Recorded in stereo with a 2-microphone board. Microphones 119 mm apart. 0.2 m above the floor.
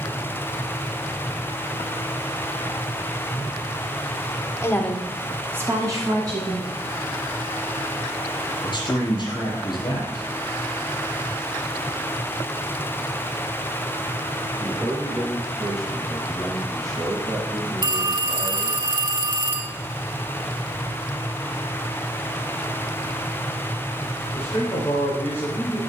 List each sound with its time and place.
4.6 s a woman speaking: 20° left (ahead or behind), 1.0 m; by 6.7 s 35° right (ahead or behind), 2 m
8.6 s a man speaking: 35° left (ahead or behind), 4 m
14.6 s a man speaking: 30° right (ahead or behind), 3.5 m
17.8 s a phone ringing: 40° right (ahead or behind), 0.8 m
24.3 s a man speaking: 15° left (ahead or behind), 3 m